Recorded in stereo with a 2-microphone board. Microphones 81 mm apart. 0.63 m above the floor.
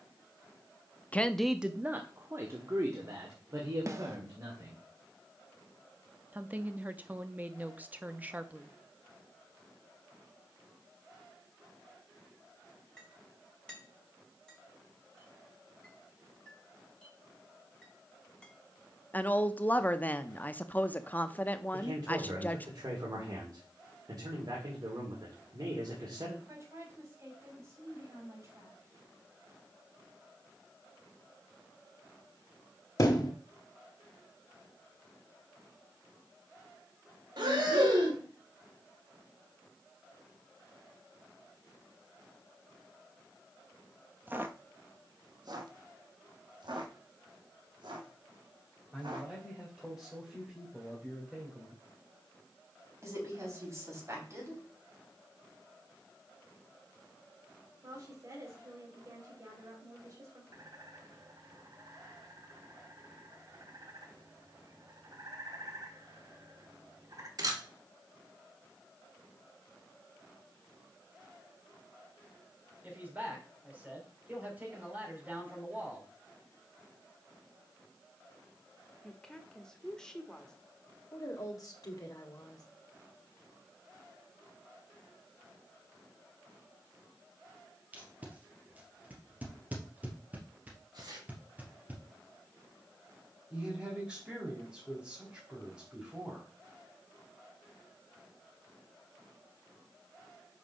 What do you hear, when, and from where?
1.1 s a man speaking: 20° left (ahead or behind), 0.5 m; by 4.8 s 45° right (ahead or behind), 2.5 m
3.9 s a snare drum: 40° right (ahead or behind), 0.9 m
6.3 s a woman speaking: 20° right (ahead or behind), 0.7 m
13.0 s a clink: 10° left (ahead or behind), 3.5 m
19.1 s a woman speaking: 20° left (ahead or behind), 0.6 m
21.7 s a man speaking: 55° right (ahead or behind), 2 m
26.5 s a woman speaking: 35° right (ahead or behind), 5 m
33.0 s a thud: 45° left (ahead or behind), 1.7 m
37.4 s breathing: 70° right (ahead or behind), 2.5 m
44.3 s footsteps: 25° right (ahead or behind), 0.7 m; by 49.3 s 80° right, 3 m
48.9 s a man speaking: 15° right (ahead or behind), 2.5 m
53.0 s a woman speaking: 35° right (ahead or behind), 4 m
57.8 s a woman speaking: 40° right (ahead or behind), 2.5 m
60.5 s a bird: 50° right (ahead or behind), 1.4 m
67.4 s a camera shutter: 50° right (ahead or behind), 1.5 m
72.8 s a man speaking: 20° right (ahead or behind), 4 m
79.0 s a woman speaking: 5° left (ahead or behind), 1.2 m
81.1 s a woman speaking: 45° left (ahead or behind), 2.0 m
87.9 s tape being pulled: 20° right (ahead or behind), 2.5 m
90.9 s tearing paper: 55° right (ahead or behind), 3 m
93.5 s a woman speaking: 15° right (ahead or behind), 3.5 m